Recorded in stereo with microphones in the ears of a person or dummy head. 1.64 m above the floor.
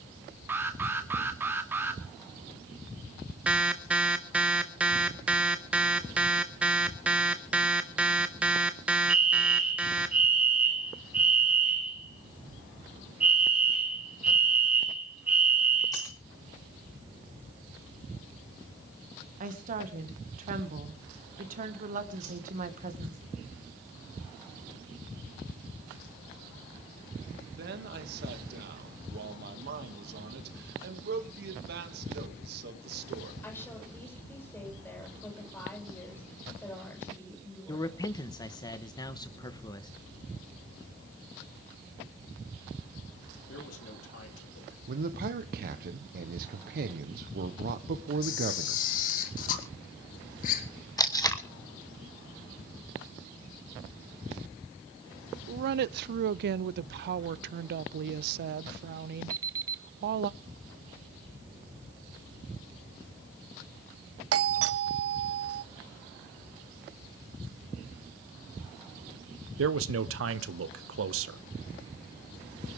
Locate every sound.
0.5 s an alarm: 15° right (ahead or behind), 2.5 m
3.5 s an alarm: 5° right (ahead or behind), 1.0 m
9.1 s a fire alarm: 10° right (ahead or behind), 3 m
15.9 s a dropped coin: 15° left (ahead or behind), 4 m
19.4 s a woman speaking: 45° right (ahead or behind), 1.9 m
22.2 s a whoosh: 40° right (ahead or behind), 3 m
27.6 s a man speaking: 70° right (ahead or behind), 2.5 m
33.4 s a woman speaking: 10° left (ahead or behind), 7 m
37.7 s a man speaking: 20° left (ahead or behind), 1.3 m
43.5 s a man speaking: 70° left (ahead or behind), 3.5 m
44.9 s a man speaking: 60° right (ahead or behind), 1.0 m
48.2 s a camera shutter: 45° left (ahead or behind), 3 m
51.0 s tape being pulled: 15° left (ahead or behind), 1.1 m
55.5 s a woman speaking: 65° right (ahead or behind), 0.5 m
59.3 s an alarm clock: 20° right (ahead or behind), 1.0 m
64.3 s a doorbell: 75° right (ahead or behind), 0.5 m
69.6 s a man speaking: 80° right, 0.8 m